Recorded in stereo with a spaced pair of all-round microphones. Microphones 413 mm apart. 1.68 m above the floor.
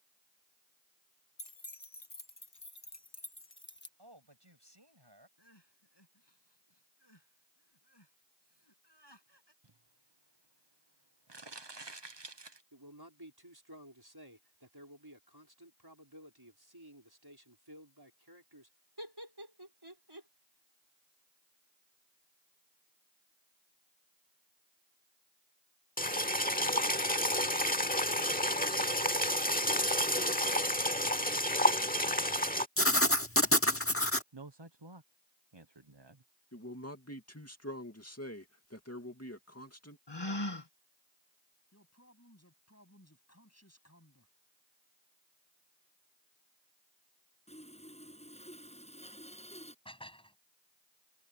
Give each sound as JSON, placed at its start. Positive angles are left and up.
{"t": 1.4, "sound": "keys jangling", "side_deg": 50}
{"t": 4.0, "sound": "a man speaking", "side_deg": -75}
{"t": 5.4, "sound": "crying", "side_deg": 75}
{"t": 9.6, "sound": "crumpling", "side_deg": -80}
{"t": 12.7, "sound": "a man speaking", "side_deg": -65}
{"t": 19.0, "sound": "laughter", "side_deg": -65}
{"t": 26.0, "sound": "boiling", "side_deg": 20}
{"t": 32.8, "sound": "writing", "side_deg": 30}
{"t": 34.3, "sound": "a man speaking", "side_deg": -80}
{"t": 36.5, "sound": "a man speaking", "side_deg": 35}
{"t": 40.1, "sound": "a gasp", "side_deg": 75}
{"t": 41.7, "sound": "a man speaking", "side_deg": 35}
{"t": 47.5, "sound": "sawing", "side_deg": 15}
{"t": 49.9, "sound": "dishes clattering", "side_deg": 10}